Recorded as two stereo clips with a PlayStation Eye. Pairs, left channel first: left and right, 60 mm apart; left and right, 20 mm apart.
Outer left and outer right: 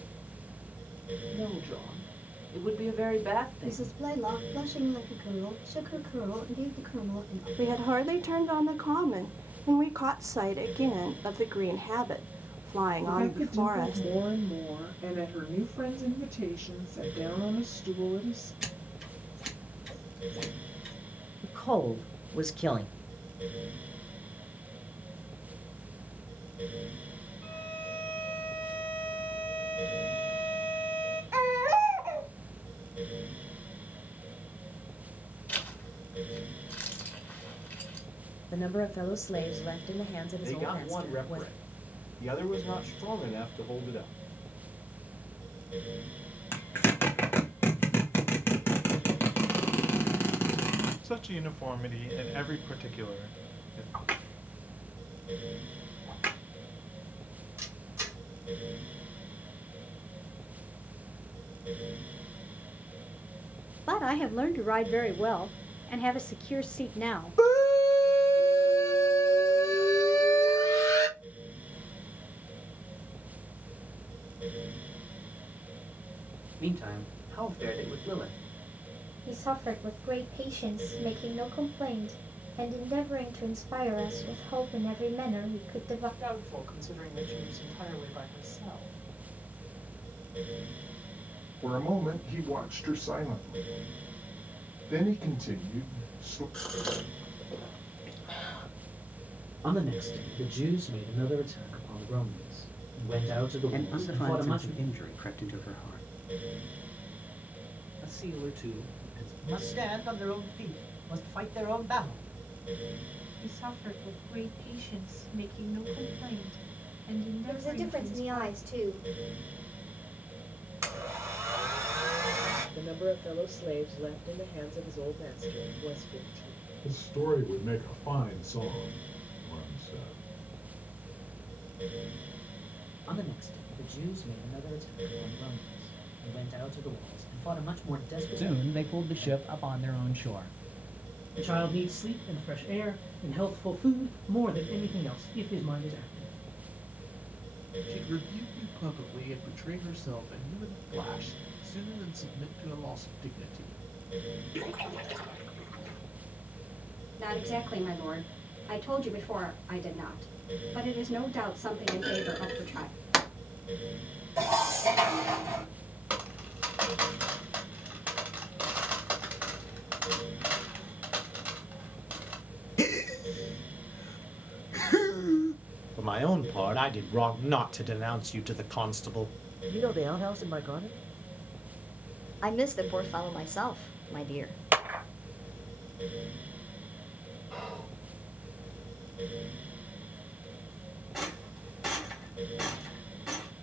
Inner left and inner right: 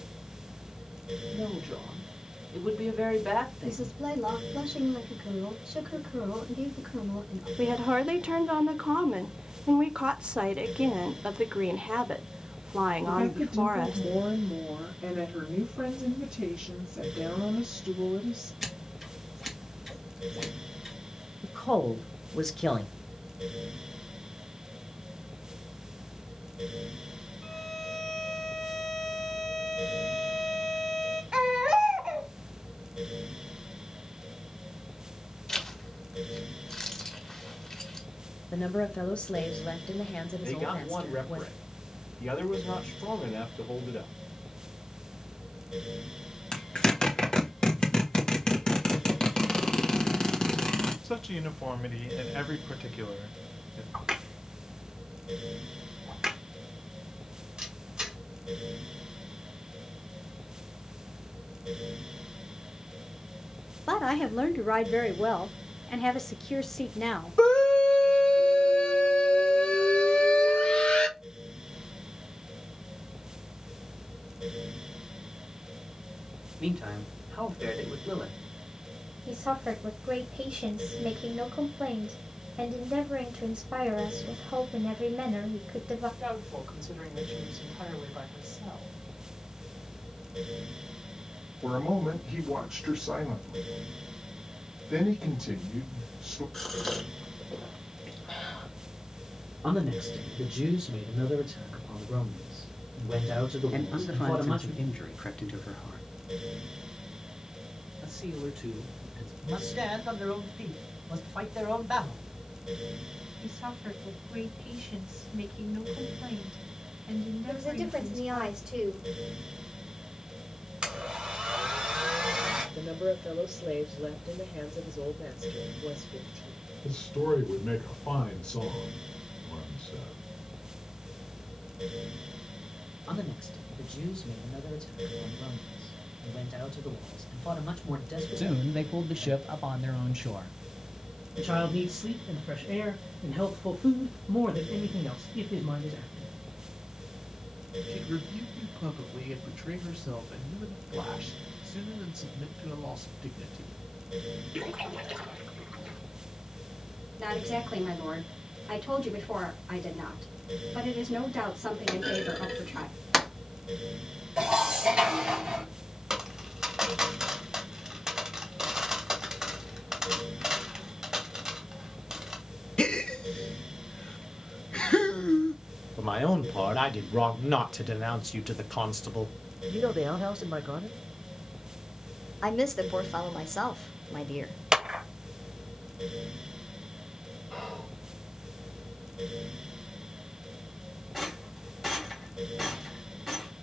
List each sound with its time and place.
1.3 s a woman speaking: 25° right (ahead or behind), 1.5 m
3.6 s a woman speaking: 45° right (ahead or behind), 3 m
7.6 s a woman speaking: 65° right (ahead or behind), 0.7 m
13.1 s a woman speaking: 55° right (ahead or behind), 3 m
18.6 s scissors: 10° right (ahead or behind), 1.7 m
21.4 s a woman speaking: 15° left (ahead or behind), 1.1 m
27.4 s a violin: 30° left (ahead or behind), 1.7 m
31.3 s a baby crying: 50° right (ahead or behind), 1.3 m
35.5 s a zipper: 30° left (ahead or behind), 1.2 m
38.5 s a woman speaking: 60° left (ahead or behind), 0.8 m
40.4 s a man speaking: 75° left (ahead or behind), 1.4 m
46.5 s a zipper: 45° left (ahead or behind), 1.2 m
51.0 s a man speaking: 10° left (ahead or behind), 1.0 m
53.9 s a crack: 30° right (ahead or behind), 1.2 m
57.6 s a camera shutter: 50° right (ahead or behind), 3 m
63.9 s a woman speaking: 20° left (ahead or behind), 0.7 m
67.4 s a scream: 75° left (ahead or behind), 1.5 m
76.6 s a man speaking: 40° right (ahead or behind), 2.5 m
79.3 s a woman speaking: 65° right (ahead or behind), 1.1 m
86.2 s a woman speaking: 45° right (ahead or behind), 3 m
91.6 s a man speaking: 20° right (ahead or behind), 2 m
96.5 s a gasp: 15° left (ahead or behind), 1.5 m
99.6 s a man speaking: 35° right (ahead or behind), 1.5 m
103.7 s a man speaking: 50° left (ahead or behind), 1.0 m
108.0 s a man speaking: 25° right (ahead or behind), 4.5 m
109.4 s a man speaking: 25° right (ahead or behind), 4 m
113.4 s a woman speaking: 45° right (ahead or behind), 3.5 m
117.5 s a woman speaking: 35° right (ahead or behind), 4.5 m
120.8 s a blender: 55° right (ahead or behind), 2 m
122.8 s a woman speaking: 55° right (ahead or behind), 4.5 m
126.8 s a man speaking: 70° left (ahead or behind), 1.9 m
133.1 s a man speaking: 45° left (ahead or behind), 1.8 m
138.4 s a man speaking: 30° right (ahead or behind), 0.6 m
141.4 s a man speaking: 15° right (ahead or behind), 1.0 m
147.9 s a woman speaking: 50° right (ahead or behind), 3.5 m
154.5 s a splash: 55° right (ahead or behind), 4.5 m
157.2 s a woman speaking: 40° right (ahead or behind), 2.5 m
161.9 s a clunk: centre (ahead or behind), 0.9 m
164.4 s dishes clattering: 55° right (ahead or behind), 3.5 m
166.1 s a dropped coin: 25° right (ahead or behind), 1.3 m
172.8 s a gasp: 60° left (ahead or behind), 0.6 m
176.0 s a man speaking: 5° left (ahead or behind), 1.0 m
179.7 s a man speaking: 45° right (ahead or behind), 0.5 m
182.4 s a woman speaking: 20° left (ahead or behind), 0.7 m
184.7 s a clap: 35° right (ahead or behind), 0.5 m
187.5 s whispering: 5° left (ahead or behind), 1.0 m
191.1 s a rattle: 10° right (ahead or behind), 2.5 m